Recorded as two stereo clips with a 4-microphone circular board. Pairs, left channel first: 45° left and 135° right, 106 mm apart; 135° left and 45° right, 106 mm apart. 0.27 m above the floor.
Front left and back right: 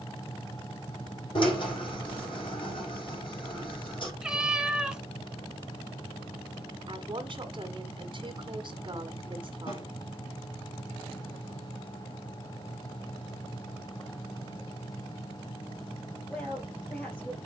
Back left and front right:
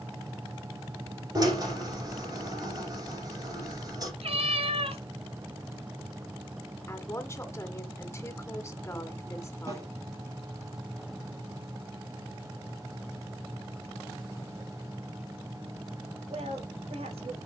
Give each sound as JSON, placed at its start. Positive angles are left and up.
{"t": 1.4, "sound": "a drill", "azimuth_deg": 5, "distance_m": 7.0}
{"t": 4.2, "sound": "a cat meowing", "azimuth_deg": -50, "distance_m": 1.2}
{"t": 6.9, "sound": "a woman speaking", "azimuth_deg": -165, "distance_m": 2.0}
{"t": 9.7, "sound": "a snare drum", "azimuth_deg": 15, "distance_m": 6.0}
{"t": 16.3, "sound": "a woman speaking", "azimuth_deg": -30, "distance_m": 6.0}